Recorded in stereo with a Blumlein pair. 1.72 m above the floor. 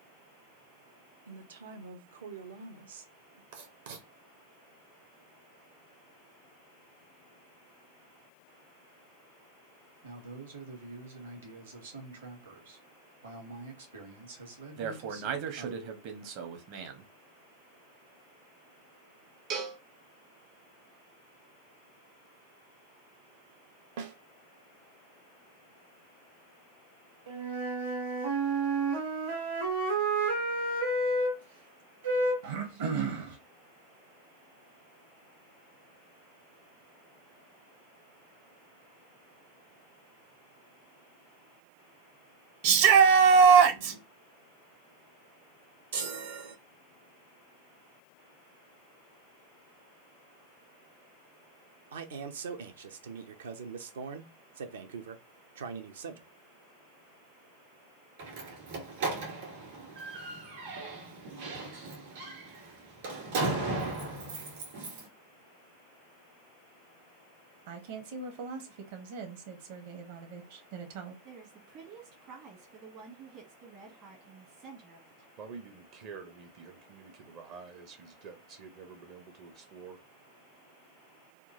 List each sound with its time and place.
1.3 s a woman speaking: 65° right, 0.7 m
3.5 s writing: 55° right, 0.8 m
10.0 s a man speaking: 65° right, 1.4 m
14.8 s a man speaking: 45° right, 0.8 m
19.5 s a cowbell: 35° right, 0.9 m
24.0 s a snare drum: 50° right, 0.5 m
27.3 s a flute: 65° right, 1.4 m
32.4 s throat clearing: 60° right, 1.1 m
42.6 s a shout: 50° right, 0.8 m
45.9 s a chime: 60° right, 0.8 m
51.9 s a man speaking: 65° right, 0.6 m
58.2 s a door slam: 55° right, 1.6 m
67.7 s a woman speaking: 50° right, 0.9 m
71.2 s a woman speaking: 35° right, 0.9 m
75.4 s a man speaking: 45° right, 0.6 m